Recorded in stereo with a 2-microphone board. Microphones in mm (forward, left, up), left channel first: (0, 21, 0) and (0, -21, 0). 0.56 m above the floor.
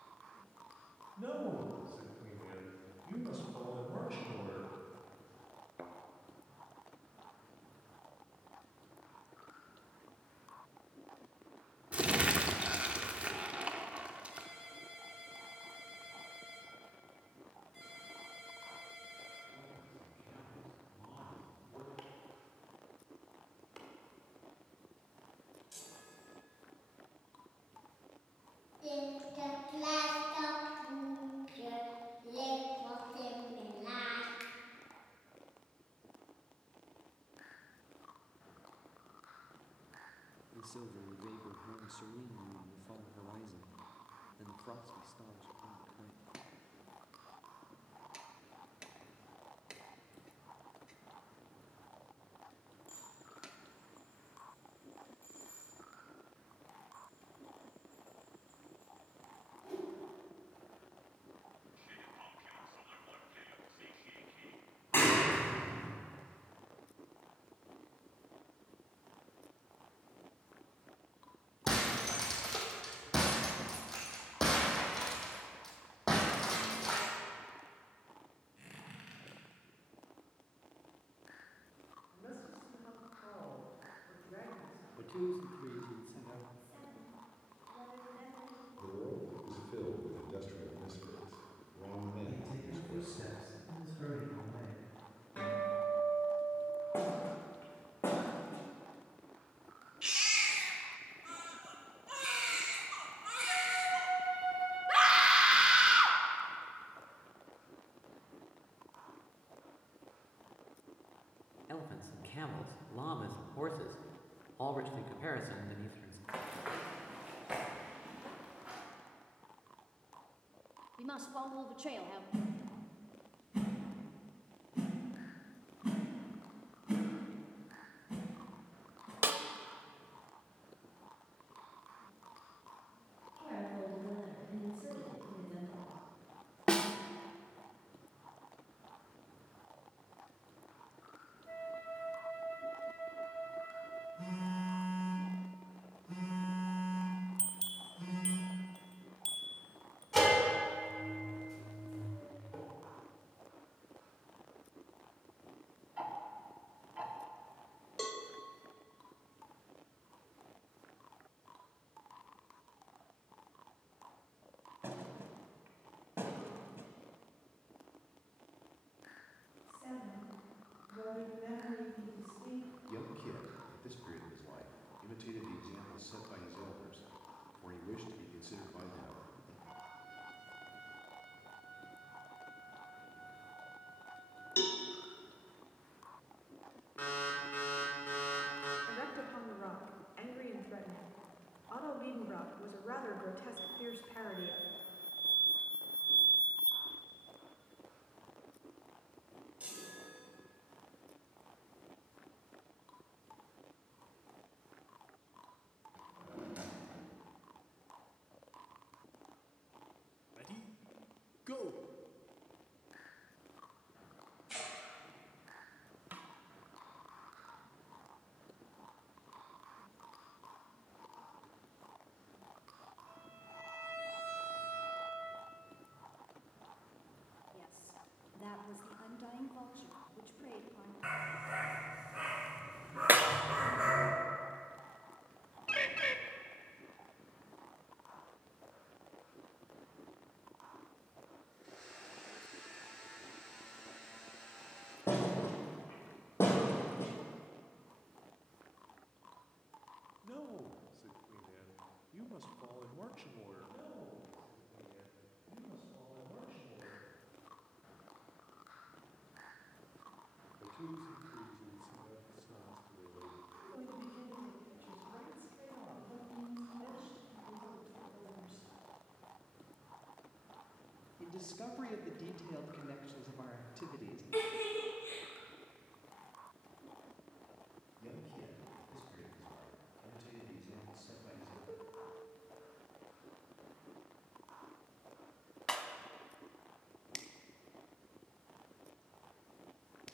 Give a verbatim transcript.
No, said Queen Anne, you must follow in marching order. The silvery vapor hung serenely on the far horizon, and the frosty stars blinked away. Twos and threes and sent out. The world is filled with industrial misfits. Wrong men take their first steps in this very wrong way. Elephants and camels, llamas and horses, all rich in comparison beneath her. We must follow the trail, however. Young Kit, at this period of his life, imitated the example set by his elders, for he wished to be considered by them. Erect upon the rock, angry and threatening, Otto Liedenbrock was a rather grotesque, fierce parody of it. Go! Yes, that was the undying vulture which preyed upon No, said Queen Anne, you must fall in marching order. No, said Queen Anne, you must fall in marching order. The twos and threes and sent out the stars to their lady. When we begin to take pictures, right straight on, what means finished and worked for others. In discovery of the detailed connections of our activities. Young Kid, this period of his life, imitated the example set by his elders.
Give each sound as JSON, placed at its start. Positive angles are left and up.
{"t": 1.2, "sound": "a man speaking", "side_deg": -45, "distance_m": 3.0}
{"t": 5.8, "sound": "a thud", "side_deg": -40, "distance_m": 1.0}
{"t": 11.9, "sound": "crumpling", "side_deg": -35, "distance_m": 0.7}
{"t": 14.3, "sound": "a ringtone", "side_deg": 5, "distance_m": 3.5}
{"t": 19.5, "sound": "a man speaking", "side_deg": 25, "distance_m": 5.5}
{"t": 22.0, "sound": "chopping", "side_deg": 15, "distance_m": 1.5}
{"t": 25.7, "sound": "a chime", "side_deg": 0, "distance_m": 1.5}
{"t": 28.8, "sound": "singing", "side_deg": -10, "distance_m": 4.0}
{"t": 34.4, "sound": "a finger snap", "side_deg": 10, "distance_m": 1.7}
{"t": 40.5, "sound": "a man speaking", "side_deg": 5, "distance_m": 0.7}
{"t": 46.3, "sound": "chopping", "side_deg": -20, "distance_m": 0.8}
{"t": 52.9, "sound": "dishes clattering", "side_deg": 65, "distance_m": 3.0}
{"t": 59.6, "sound": "a whoosh", "side_deg": 10, "distance_m": 4.5}
{"t": 61.8, "sound": "whispering", "side_deg": -35, "distance_m": 0.8}
{"t": 64.9, "sound": "a clap", "side_deg": 70, "distance_m": 3.5}
{"t": 71.7, "sound": "breaking glass", "side_deg": 10, "distance_m": 2.5}
{"t": 78.6, "sound": "a squeak", "side_deg": -15, "distance_m": 3.0}
{"t": 82.1, "sound": "a woman speaking", "side_deg": 65, "distance_m": 3.0}
{"t": 85.0, "sound": "a man speaking", "side_deg": 35, "distance_m": 1.3}
{"t": 86.6, "sound": "a woman speaking", "side_deg": -35, "distance_m": 3.5}
{"t": 88.8, "sound": "a man speaking", "side_deg": 5, "distance_m": 2.5}
{"t": 92.2, "sound": "a man speaking", "side_deg": 0, "distance_m": 4.5}
{"t": 95.4, "sound": "a guitar", "side_deg": 40, "distance_m": 4.5}
{"t": 96.9, "sound": "a thud", "side_deg": 75, "distance_m": 2.5}
{"t": 100.0, "sound": "a baby crying", "side_deg": -20, "distance_m": 1.8}
{"t": 103.5, "sound": "a flute", "side_deg": 5, "distance_m": 4.0}
{"t": 104.9, "sound": "a scream", "side_deg": -25, "distance_m": 1.3}
{"t": 111.7, "sound": "a man speaking", "side_deg": 55, "distance_m": 1.0}
{"t": 116.3, "sound": "running footsteps", "side_deg": -5, "distance_m": 2.5}
{"t": 121.0, "sound": "a woman speaking", "side_deg": -25, "distance_m": 0.9}
{"t": 122.3, "sound": "a whoosh", "side_deg": -20, "distance_m": 3.0}
{"t": 129.2, "sound": "a snare drum", "side_deg": -65, "distance_m": 0.6}
{"t": 133.4, "sound": "a woman speaking", "side_deg": -20, "distance_m": 5.5}
{"t": 136.7, "sound": "a snare drum", "side_deg": 20, "distance_m": 0.6}
{"t": 141.5, "sound": "a flute", "side_deg": 55, "distance_m": 1.2}
{"t": 144.2, "sound": "a phone buzzing", "side_deg": 15, "distance_m": 5.0}
{"t": 147.4, "sound": "a bell", "side_deg": 15, "distance_m": 0.8}
{"t": 150.1, "sound": "a bell", "side_deg": 5, "distance_m": 2.5}
{"t": 156.0, "sound": "ticking", "side_deg": -35, "distance_m": 1.2}
{"t": 158.0, "sound": "a cowbell", "side_deg": 5, "distance_m": 1.2}
{"t": 164.8, "sound": "a thud", "side_deg": -70, "distance_m": 1.1}
{"t": 169.7, "sound": "a woman speaking", "side_deg": 20, "distance_m": 3.0}
{"t": 172.9, "sound": "a man speaking", "side_deg": 35, "distance_m": 1.4}
{"t": 179.6, "sound": "a trumpet", "side_deg": -15, "distance_m": 4.5}
{"t": 184.6, "sound": "a cowbell", "side_deg": 75, "distance_m": 1.2}
{"t": 187.0, "sound": "an alarm", "side_deg": 50, "distance_m": 2.5}
{"t": 188.9, "sound": "a woman speaking", "side_deg": 60, "distance_m": 1.3}
{"t": 193.6, "sound": "an explosion", "side_deg": 75, "distance_m": 0.6}
{"t": 199.6, "sound": "a chime", "side_deg": -35, "distance_m": 1.8}
{"t": 205.9, "sound": "a drawer", "side_deg": -40, "distance_m": 1.3}
{"t": 210.4, "sound": "a man speaking", "side_deg": 35, "distance_m": 0.8}
{"t": 214.5, "sound": "tearing paper", "side_deg": -5, "distance_m": 4.0}
{"t": 216.1, "sound": "a snare drum", "side_deg": -50, "distance_m": 0.9}
{"t": 223.1, "sound": "a violin", "side_deg": -85, "distance_m": 2.5}
{"t": 227.5, "sound": "a woman speaking", "side_deg": 40, "distance_m": 1.0}
{"t": 231.0, "sound": "a dog barking", "side_deg": -20, "distance_m": 2.0}
{"t": 233.1, "sound": "breaking glass", "side_deg": -55, "distance_m": 0.8}
{"t": 235.7, "sound": "a bird", "side_deg": 20, "distance_m": 0.5}
{"t": 241.5, "sound": "a blender", "side_deg": 10, "distance_m": 3.5}
{"t": 245.1, "sound": "a thud", "side_deg": 75, "distance_m": 2.5}
{"t": 250.2, "sound": "a man speaking", "side_deg": -5, "distance_m": 0.8}
{"t": 253.7, "sound": "a man speaking", "side_deg": -35, "distance_m": 3.0}
{"t": 260.6, "sound": "a man speaking", "side_deg": -10, "distance_m": 1.3}
{"t": 263.5, "sound": "a woman speaking", "side_deg": -50, "distance_m": 2.5}
{"t": 265.9, "sound": "a woman speaking", "side_deg": -25, "distance_m": 3.5}
{"t": 271.2, "sound": "a man speaking", "side_deg": 20, "distance_m": 1.0}
{"t": 274.3, "sound": "a giggle", "side_deg": 80, "distance_m": 3.0}
{"t": 278.0, "sound": "a man speaking", "side_deg": 0, "distance_m": 3.5}
{"t": 281.7, "sound": "a piano", "side_deg": -10, "distance_m": 0.7}
{"t": 285.7, "sound": "breaking glass", "side_deg": 15, "distance_m": 0.8}
{"t": 287.1, "sound": "a finger snap", "side_deg": 15, "distance_m": 0.5}